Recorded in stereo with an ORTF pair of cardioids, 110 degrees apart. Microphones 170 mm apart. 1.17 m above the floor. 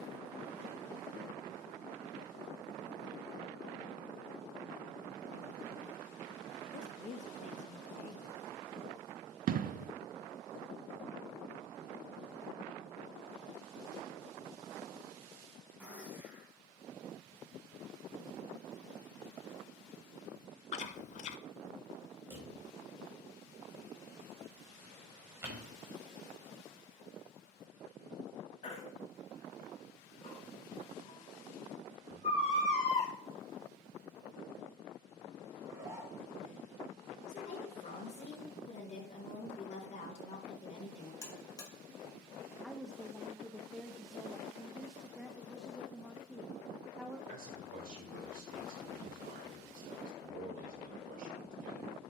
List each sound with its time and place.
6.7 s a woman speaking: 45° left, 1.2 m
9.5 s an explosion: 55° right, 0.5 m
15.8 s a gunshot: 10° right, 4.5 m
20.7 s chewing: 45° left, 0.8 m
22.3 s a drawer: 15° right, 4 m
28.6 s a baby crying: 35° left, 6.5 m
35.5 s a zipper: 20° right, 4.5 m
37.2 s a woman speaking: 40° left, 5 m
41.2 s a buzzer: 20° left, 3.5 m
42.6 s a woman speaking: 5° right, 1.0 m
47.3 s a man speaking: 55° right, 4 m